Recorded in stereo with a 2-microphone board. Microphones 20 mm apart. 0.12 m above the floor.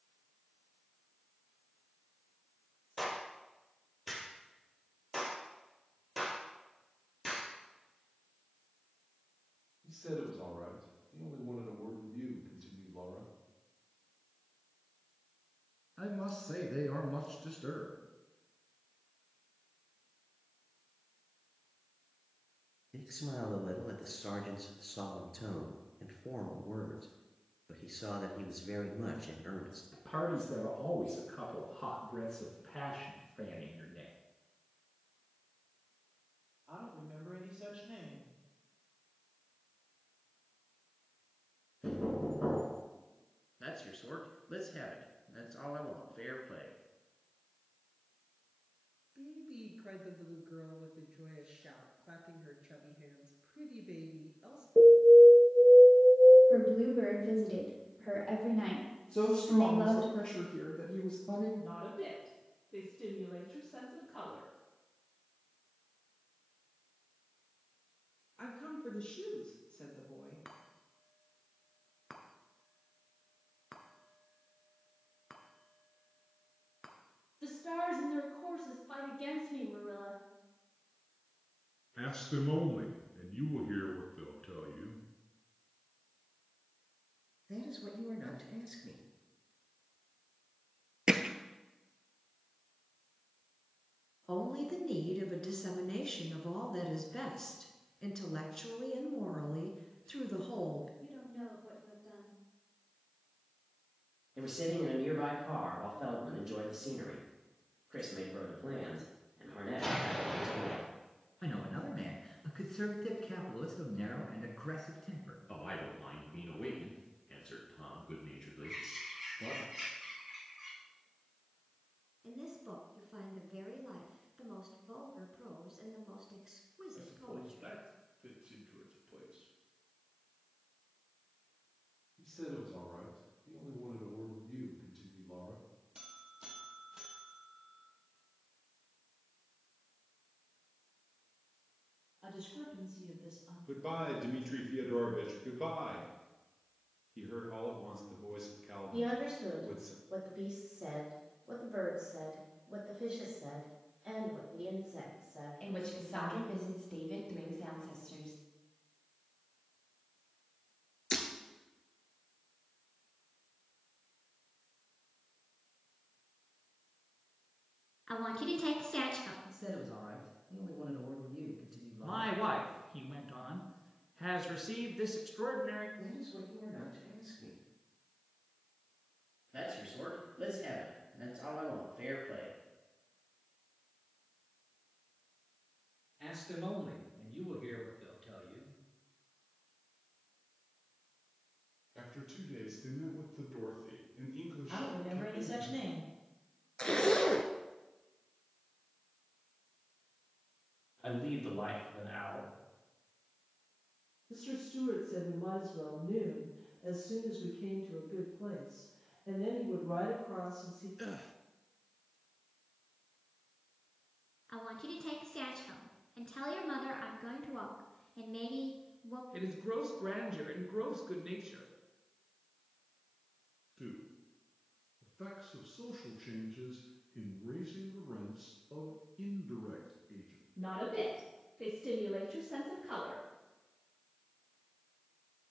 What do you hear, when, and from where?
3.0 s a clap: 5° right (ahead or behind), 3 m
9.8 s a man speaking: 15° right (ahead or behind), 4.5 m
16.0 s a man speaking: 20° left (ahead or behind), 1.1 m
22.9 s a man speaking: 5° left (ahead or behind), 1.7 m
29.9 s a man speaking: 20° left (ahead or behind), 1.6 m
36.7 s a man speaking: 65° right (ahead or behind), 3.5 m
41.8 s knocking: 25° left (ahead or behind), 0.9 m
43.6 s a man speaking: 20° left (ahead or behind), 1.3 m
49.1 s a woman speaking: 50° right (ahead or behind), 1.9 m
54.8 s an alarm: 40° right (ahead or behind), 1.8 m
56.5 s a woman speaking: centre (ahead or behind), 4.5 m
59.1 s a woman speaking: 50° left (ahead or behind), 2 m
61.6 s a woman speaking: 10° left (ahead or behind), 3 m
68.4 s a woman speaking: 60° left (ahead or behind), 3 m
70.5 s a chime: 25° left (ahead or behind), 1.0 m
77.4 s a woman speaking: 35° left (ahead or behind), 3.5 m
82.0 s a man speaking: 30° left (ahead or behind), 1.2 m
87.5 s a man speaking: 20° right (ahead or behind), 2.0 m
91.1 s hammering: 50° right (ahead or behind), 0.6 m
94.3 s a woman speaking: 25° left (ahead or behind), 1.4 m
101.0 s a woman speaking: 10° left (ahead or behind), 3.5 m
104.4 s a man speaking: 25° right (ahead or behind), 4 m
109.8 s an explosion: 15° left (ahead or behind), 3.5 m
111.4 s a man speaking: 20° left (ahead or behind), 1.3 m
115.5 s a man speaking: 35° left (ahead or behind), 1.7 m
118.6 s a bird: 30° right (ahead or behind), 4.5 m
122.2 s a woman speaking: 30° right (ahead or behind), 1.4 m
126.9 s a man speaking: 65° right (ahead or behind), 2.5 m
132.2 s a man speaking: 5° left (ahead or behind), 3.5 m
135.9 s a buzzer: 45° right (ahead or behind), 3 m
142.2 s a woman speaking: 40° right (ahead or behind), 3 m
143.7 s a man speaking: 20° right (ahead or behind), 2.5 m
148.9 s a woman speaking: 50° right (ahead or behind), 4.5 m
155.6 s a woman speaking: 50° left (ahead or behind), 3 m
161.1 s breaking glass: 25° left (ahead or behind), 1.2 m
168.1 s a woman speaking: 40° left (ahead or behind), 1.3 m
169.4 s a man speaking: 20° right (ahead or behind), 1.7 m
172.0 s a man speaking: 15° right (ahead or behind), 1.4 m
176.0 s a man speaking: 10° left (ahead or behind), 4.5 m
179.5 s a man speaking: 60° right (ahead or behind), 3 m
186.2 s a man speaking: 5° right (ahead or behind), 3.5 m
191.9 s a man speaking: 15° right (ahead or behind), 3.5 m
194.7 s a man speaking: 15° right (ahead or behind), 3.5 m
196.8 s a zipper: 45° left (ahead or behind), 0.8 m
201.0 s a man speaking: 40° left (ahead or behind), 4 m
204.3 s a woman speaking: 5° left (ahead or behind), 3 m
211.0 s a gasp: centre (ahead or behind), 0.5 m
214.5 s a woman speaking: 30° left (ahead or behind), 1.2 m
219.3 s a woman speaking: 35° right (ahead or behind), 1.6 m
223.8 s a man speaking: 5° right (ahead or behind), 1.6 m
230.6 s a woman speaking: 20° right (ahead or behind), 2.5 m